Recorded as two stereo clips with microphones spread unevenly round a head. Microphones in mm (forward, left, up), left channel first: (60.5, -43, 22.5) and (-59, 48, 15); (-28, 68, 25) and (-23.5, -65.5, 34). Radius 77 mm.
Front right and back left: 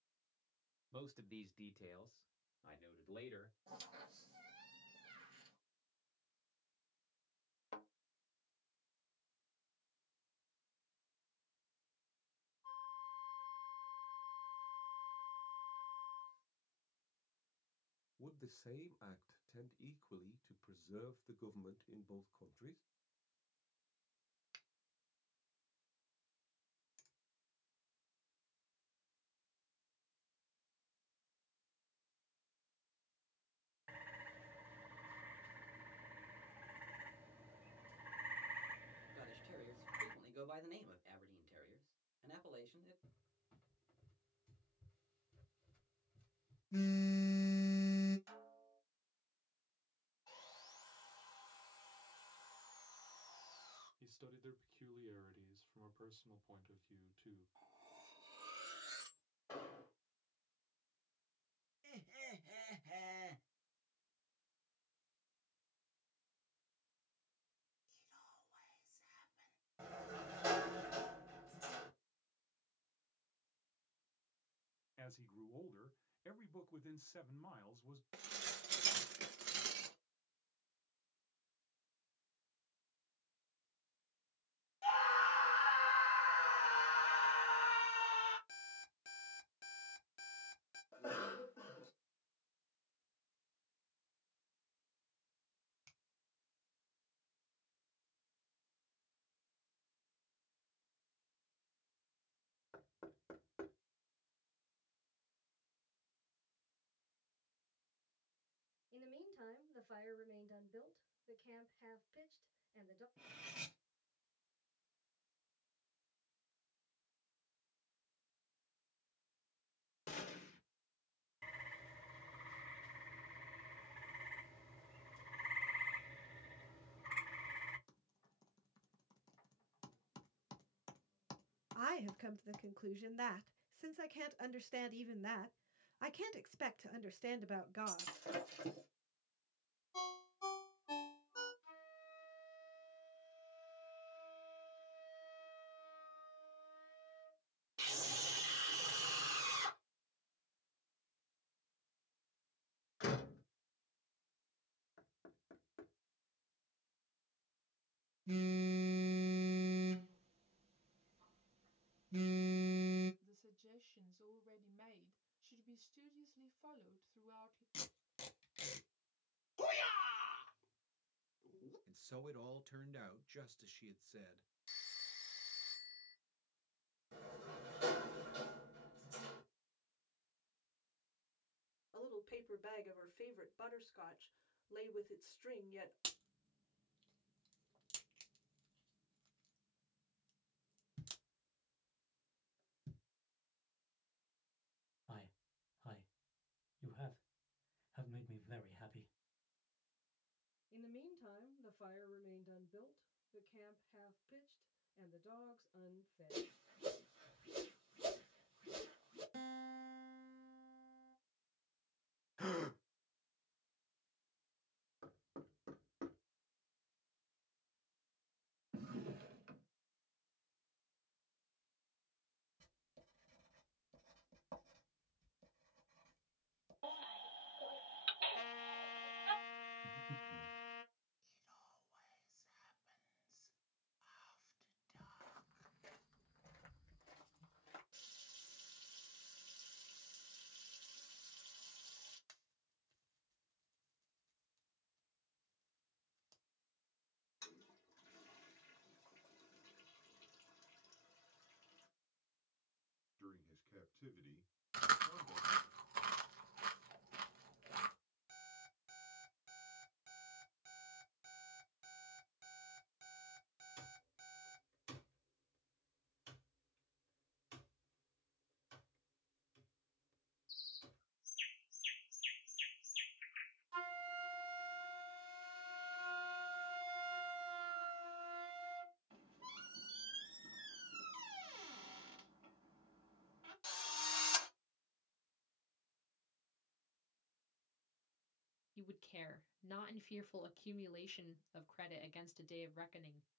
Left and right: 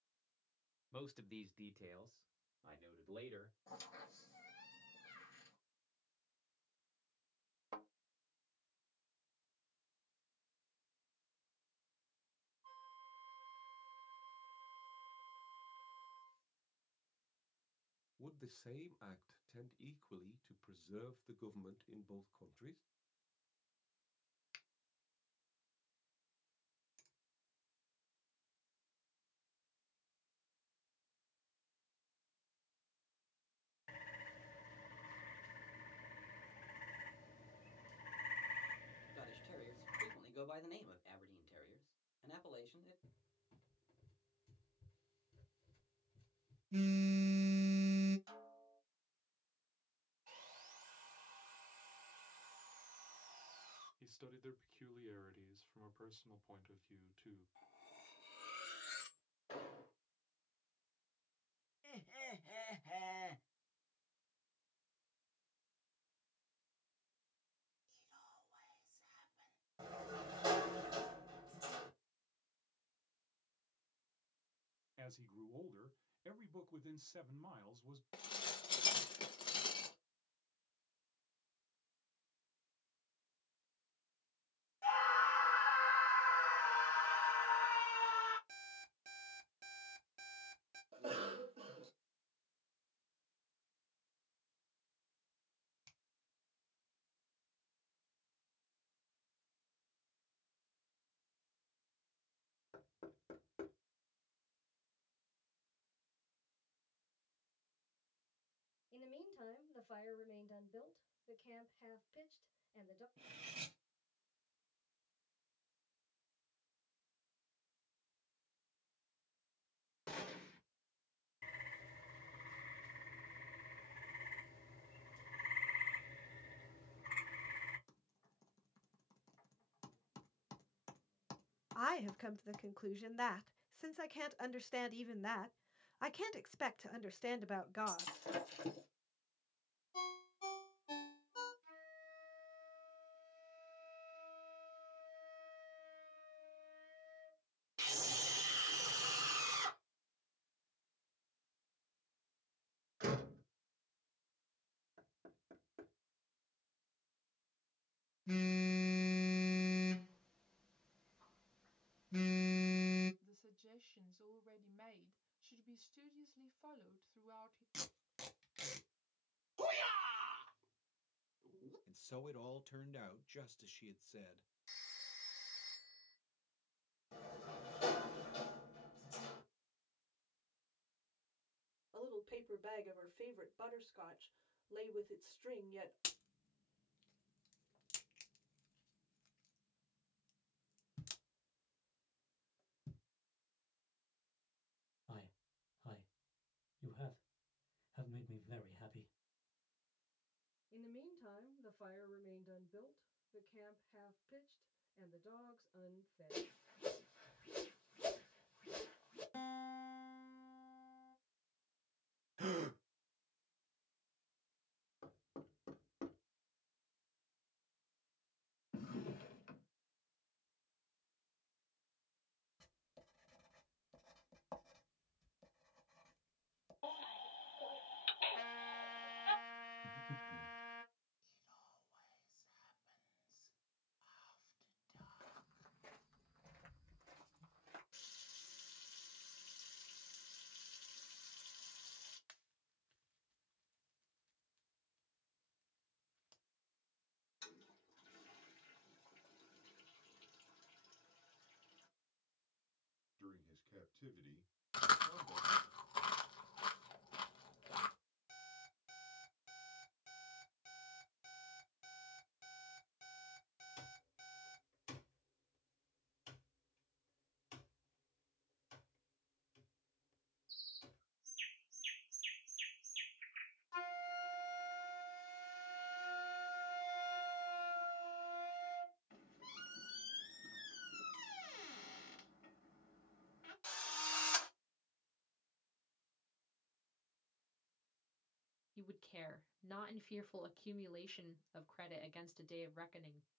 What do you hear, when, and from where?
0.9 s a man speaking: 155° left, 0.6 m; by 3.5 s 45° right, 1.2 m
3.7 s a squeak: 145° left, 1.1 m
7.7 s a thud: 45° right, 0.9 m
12.6 s a flute: 85° right, 0.7 m
18.2 s a man speaking: 15° left, 0.6 m
24.5 s a finger snap: 80° left, 0.5 m
27.0 s a finger snap: 65° right, 1.2 m
33.9 s a bird: 65° left, 0.8 m
39.1 s a man speaking: 120° left, 1.3 m
43.0 s a cupboard door: 45° left, 1.4 m
46.7 s a phone buzzing: 105° right, 0.5 m
48.3 s a snare drum: 145° right, 1.6 m
50.3 s sawing: 105° right, 0.9 m
54.0 s a man speaking: 175° right, 1.1 m
57.5 s cutlery clinking: 75° left, 0.9 m
59.5 s an explosion: 35° left, 1.2 m
61.8 s laughter: 170° left, 0.6 m
67.9 s whispering: 40° right, 1.2 m
69.8 s a sliding door: 145° right, 1.5 m
75.0 s a man speaking: 95° right, 0.7 m
78.1 s dishes clattering: 145° left, 0.5 m
84.8 s a scream: 15° left, 0.8 m
88.5 s an alarm clock: 45° right, 0.9 m
90.9 s a cough: 110° right, 0.5 m
95.9 s a finger snap: 145° right, 1.5 m
102.7 s knocking: 45° left, 1.2 m
108.9 s a woman speaking: 135° left, 1.4 m
113.2 s cutlery clinking: 130° right, 0.8 m
120.1 s a gunshot: 5° left, 0.9 m
121.4 s a bird: 50° left, 1.3 m
127.9 s typing on a keyboard: 30° left, 0.6 m
131.8 s a woman speaking: 175° left, 0.5 m
137.9 s breaking glass: 125° left, 1.6 m
139.9 s a ringtone: 30° left, 1.2 m
141.6 s a flute: 50° right, 0.8 m
147.8 s a scream: 155° right, 1.3 m
153.0 s a door slam: 55° right, 0.6 m
155.0 s knocking: 45° right, 0.9 m
158.3 s a phone buzzing: 170° left, 0.6 m
163.2 s a woman speaking: 170° right, 1.2 m
167.7 s tape being pulled: straight ahead, 0.7 m
169.6 s a shout: 55° right, 1.1 m
171.9 s a man speaking: 130° left, 0.5 m
174.7 s a phone ringing: 20° left, 0.7 m
177.1 s a sliding door: 135° left, 1.4 m
181.9 s a woman speaking: 40° right, 1.2 m
186.0 s a crack: 85° left, 0.7 m
191.0 s a thud: 160° left, 0.8 m
195.1 s a man speaking: 45° left, 1.5 m
200.7 s a woman speaking: 15° left, 1.0 m
206.3 s a whoosh: 170° left, 0.8 m
209.3 s a guitar: 165° left, 0.8 m
212.4 s a gasp: 125° right, 0.6 m
215.0 s knocking: 125° left, 1.2 m
218.7 s a drawer: 110° left, 0.5 m
222.6 s writing: straight behind, 1.1 m
226.8 s a baby crying: 115° left, 1.3 m
228.3 s a trumpet: 10° left, 0.6 m
229.8 s breathing: 130° left, 0.7 m
231.2 s whispering: 55° left, 0.5 m
234.9 s footsteps: 90° left, 1.1 m; by 237.8 s 70° right, 1.4 m
237.9 s a running tap: 80° left, 1.0 m
242.3 s a pop: 170° right, 0.8 m
247.4 s a toilet flushing: 35° left, 1.1 m
253.2 s a man speaking: 145° right, 1.6 m
254.7 s chewing: 140° left, 0.6 m
258.3 s an alarm clock: 130° left, 1.5 m
263.8 s an alarm clock: 125° left, 1.3 m
270.5 s a bird: 55° right, 0.7 m
273.7 s a flute: 135° left, 0.7 m
279.1 s a squeak: 95° left, 1.3 m
283.6 s a drill: 20° left, 1.1 m
288.8 s a woman speaking: 10° left, 0.7 m